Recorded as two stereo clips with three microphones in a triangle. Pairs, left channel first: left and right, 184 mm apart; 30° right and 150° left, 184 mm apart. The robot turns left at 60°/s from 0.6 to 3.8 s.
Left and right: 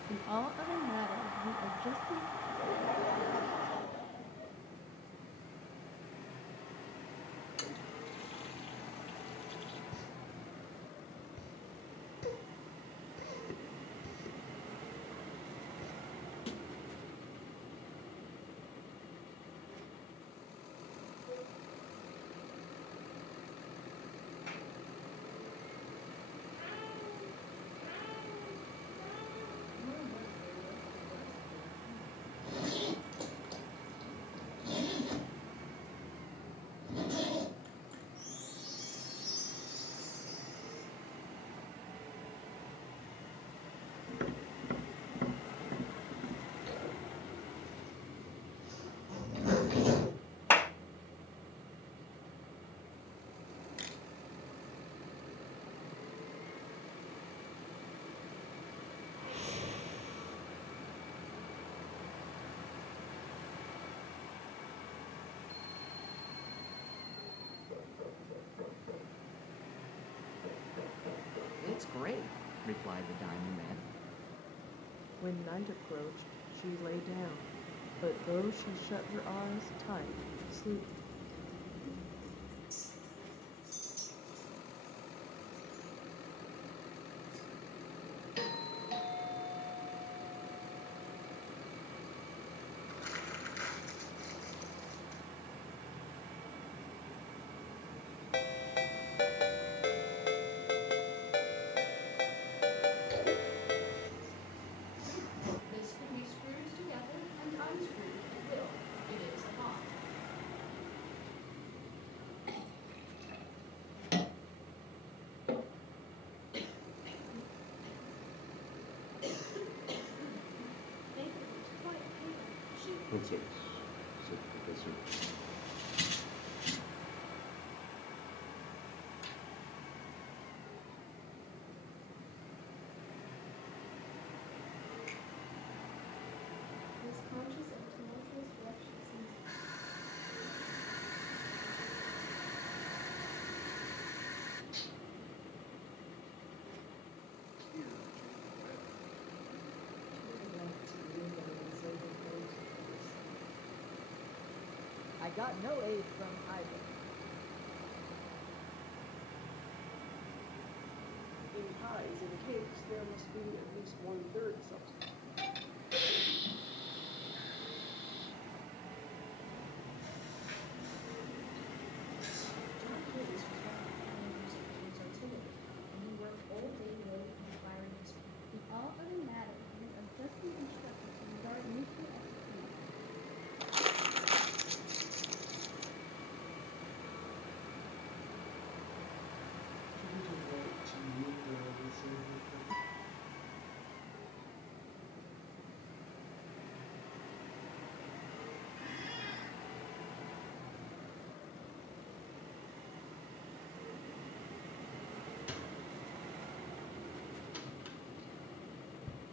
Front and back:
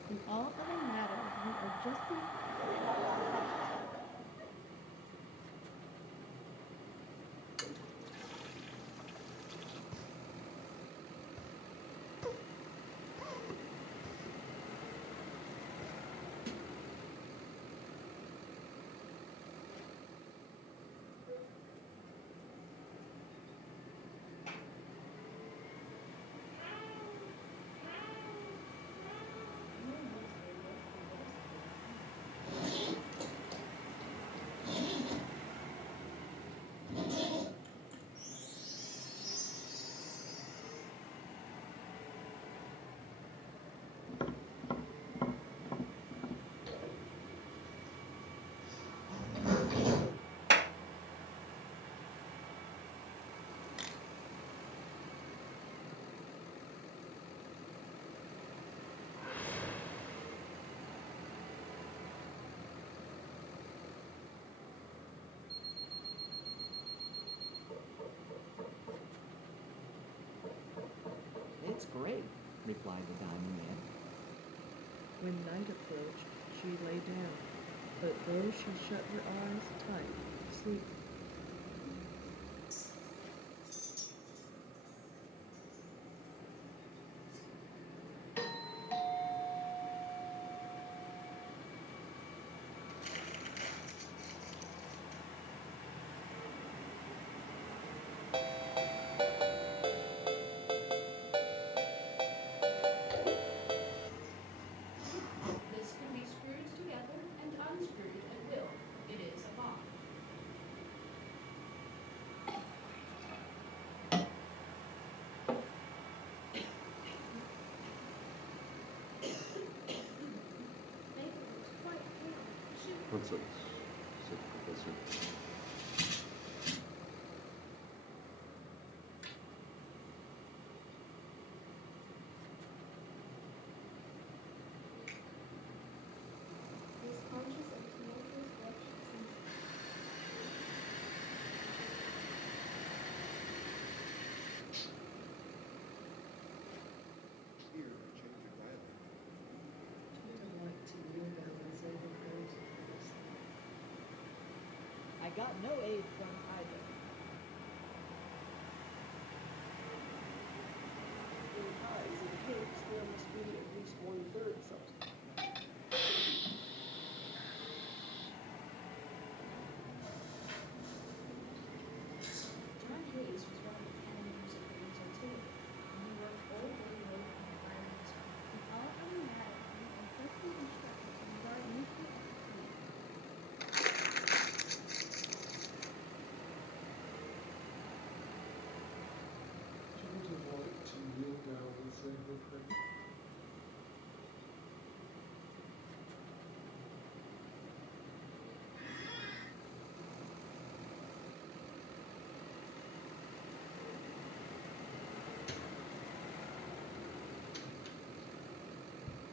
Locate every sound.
0.1 s a woman speaking: 10° right, 0.9 m; by 2.2 s 110° right, 0.9 m
2.3 s laughter: 135° left, 0.8 m; by 4.5 s 45° left, 0.8 m
7.6 s a toilet flushing: 60° left, 1.1 m
9.9 s a pop: 65° left, 1.6 m
16.5 s a snare drum: 140° left, 1.1 m
21.3 s a flute: 140° left, 2.5 m
24.5 s a clap: 80° right, 4.5 m
26.5 s a cat meowing: 155° right, 8 m
29.7 s a woman speaking: 10° left, 4 m
32.3 s a zipper: 150° right, 3 m
38.1 s a chime: 150° right, 8 m
44.1 s tapping: 95° right, 1.0 m
46.7 s a zipper: 145° right, 5 m
50.5 s a clap: 170° left, 0.8 m
53.8 s a camera shutter: 125° right, 1.4 m
59.2 s a whoosh: 105° right, 0.6 m
65.5 s an alarm clock: 15° right, 3 m
67.7 s knocking: 85° right, 5 m
71.6 s a man speaking: 175° right, 0.7 m
75.2 s a woman speaking: 160° left, 0.8 m
79.8 s a crack: 15° right, 2.5 m
82.7 s a clink: 55° right, 5 m
88.4 s a doorbell: 105° right, 2 m
92.9 s crumpling: 10° left, 4 m
98.3 s a ringtone: 90° left, 0.8 m
103.1 s a zipper: 125° right, 5 m
105.7 s a woman speaking: 150° right, 8.5 m
112.5 s a clink: 115° right, 1.9 m
116.5 s a cough: 155° right, 8.5 m
121.1 s a woman speaking: 40° right, 2.5 m
123.1 s a man speaking: 85° left, 0.9 m
125.1 s a bird: 145° right, 7.5 m
129.2 s a snare drum: 165° left, 7 m
135.1 s a finger snap: 165° left, 6 m
137.0 s a woman speaking: 150° right, 7.5 m
139.4 s crushing: 15° left, 1.0 m
144.7 s dishes clattering: 160° right, 6.5 m
147.7 s a man speaking: 115° left, 1.6 m
150.1 s a woman speaking: 145° left, 3 m
155.2 s a man speaking: 30° right, 0.6 m
161.5 s a woman speaking: 150° right, 1.7 m
165.0 s a hiss: 115° right, 5 m
169.4 s chewing: 90° right, 4.5 m
172.8 s a woman speaking: 60° right, 4 m
178.5 s a woman speaking: 50° right, 1.2 m
183.6 s crumpling: 35° right, 0.7 m
190.0 s a woman speaking: 90° right, 3.5 m
192.7 s a guitar: 15° right, 4 m
198.7 s a squeak: 45° right, 4.5 m
205.5 s a microwave: 10° right, 1.3 m